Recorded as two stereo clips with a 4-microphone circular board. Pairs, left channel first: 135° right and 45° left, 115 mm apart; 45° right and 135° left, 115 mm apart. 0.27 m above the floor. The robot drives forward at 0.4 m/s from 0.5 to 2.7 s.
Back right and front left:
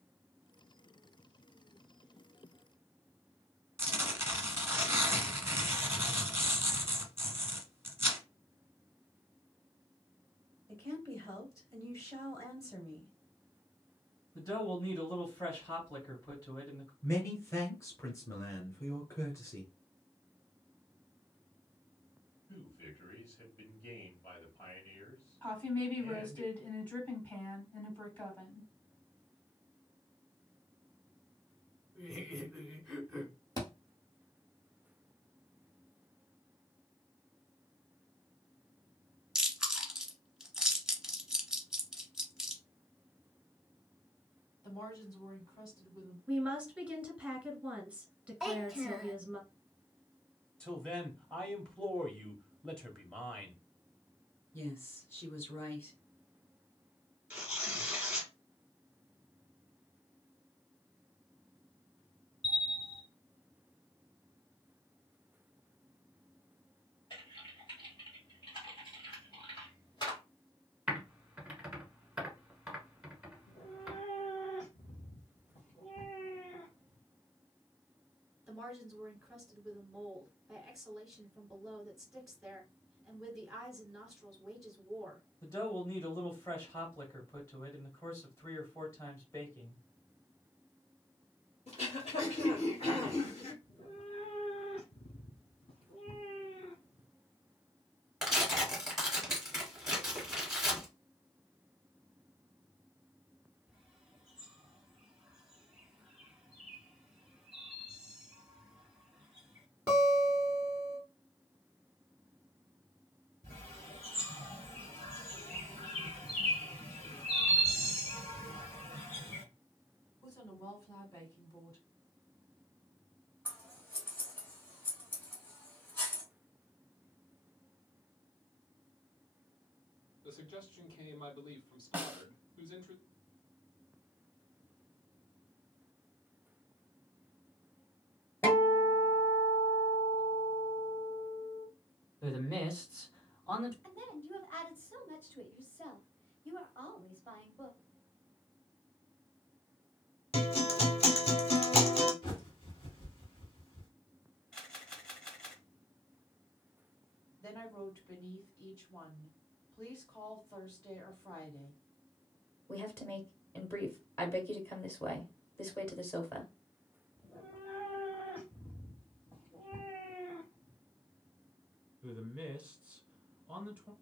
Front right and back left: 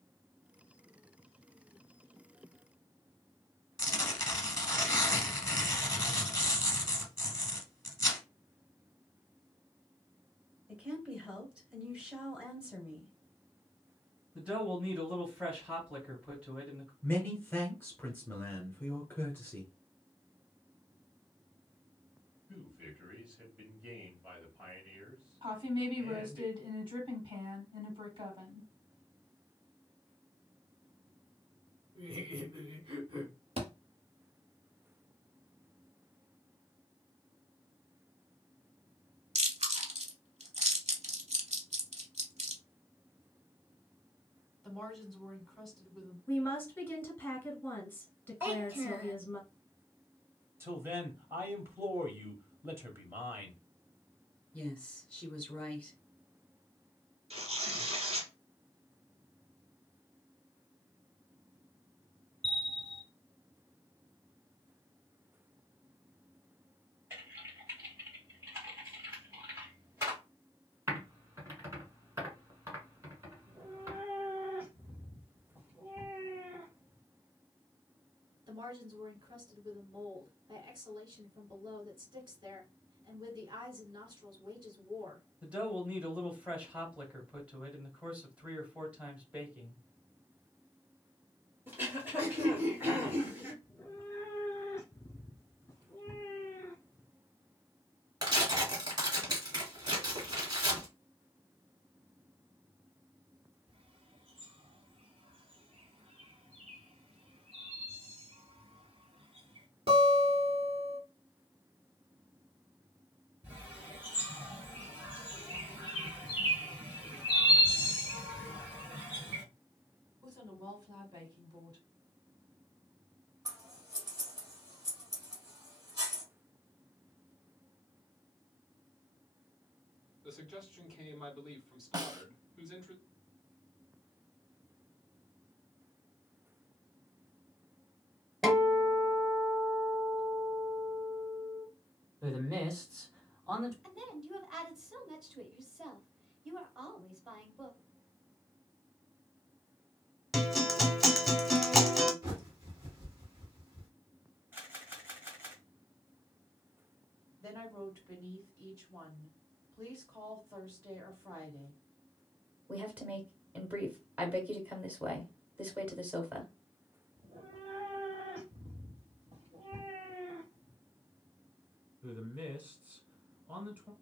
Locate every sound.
3.8 s tearing paper: 5° right, 0.6 m
10.7 s a woman speaking: 155° right, 1.3 m
14.3 s a man speaking: 155° right, 1.6 m
17.0 s a man speaking: 100° right, 1.0 m
22.5 s a man speaking: 155° right, 1.7 m
25.4 s a woman speaking: 155° left, 1.7 m
31.9 s laughter: 135° left, 1.5 m
33.6 s a thud: 165° left, 1.0 m
39.4 s chewing: 130° left, 0.8 m
44.6 s a woman speaking: 130° right, 1.2 m
46.3 s a woman speaking: 15° right, 1.0 m
48.4 s a child speaking: 135° left, 0.6 m
50.6 s a man speaking: 155° left, 1.0 m
54.5 s a woman speaking: 105° right, 0.9 m
57.3 s tearing paper: 125° left, 1.3 m
62.4 s a bell: 170° right, 2 m
67.1 s typing on a keyboard: 165° right, 2 m
70.9 s typing on a keyboard: 125° left, 1.3 m
73.4 s a cat meowing: 150° right, 1.3 m
78.5 s a woman speaking: 130° left, 1.6 m
85.4 s a man speaking: 160° right, 1.3 m
91.7 s throat clearing: 155° right, 1.7 m
93.6 s a cat meowing: 110° right, 0.8 m
98.2 s tearing paper: 130° left, 1.4 m
103.7 s a bird: 130° left, 1.1 m
109.9 s a guitar: 125° left, 1.3 m
113.4 s a bird: 155° right, 2 m
120.2 s a woman speaking: 175° left, 2 m
123.5 s scissors: 165° left, 1.4 m
130.2 s a man speaking: 140° right, 2.0 m
131.9 s a snare drum: 110° left, 0.5 m
138.4 s a guitar: 130° right, 1.1 m
142.2 s a man speaking: 175° right, 2 m
143.8 s a woman speaking: 145° right, 1.1 m
150.3 s a guitar: 135° right, 0.8 m
152.2 s a bird: 170° right, 1.5 m
154.5 s a camera shutter: 155° left, 1.1 m
157.4 s a woman speaking: straight behind, 1.6 m
162.7 s a woman speaking: 165° right, 1.0 m
167.2 s a cat meowing: 150° left, 1.0 m
172.0 s a man speaking: 95° left, 0.9 m